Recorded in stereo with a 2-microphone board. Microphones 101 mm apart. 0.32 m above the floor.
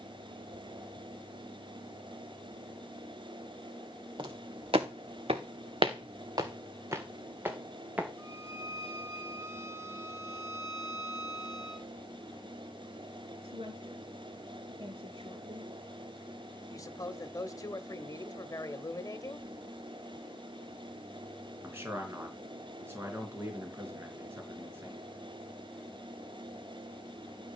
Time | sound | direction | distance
4.2 | footsteps | 55° right (ahead or behind) | 2.5 m
8.2 | a violin | 30° right (ahead or behind) | 1.4 m
13.4 | a woman speaking | 70° right (ahead or behind) | 4 m
16.7 | a man speaking | 35° left (ahead or behind) | 1.1 m
21.6 | a man speaking | 25° right (ahead or behind) | 4 m